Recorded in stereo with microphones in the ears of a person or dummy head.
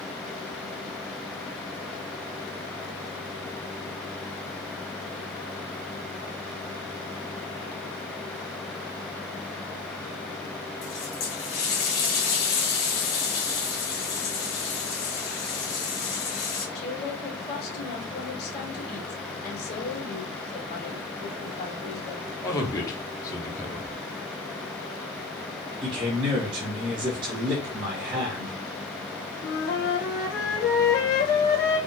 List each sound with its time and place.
10.8 s a running tap: 55° left (ahead or behind), 1.2 m
16.8 s a woman speaking: 55° left (ahead or behind), 1.7 m
22.4 s a man speaking: 20° left (ahead or behind), 1.0 m
25.8 s a man speaking: 25° right (ahead or behind), 1.0 m
29.4 s a flute: 55° left (ahead or behind), 0.9 m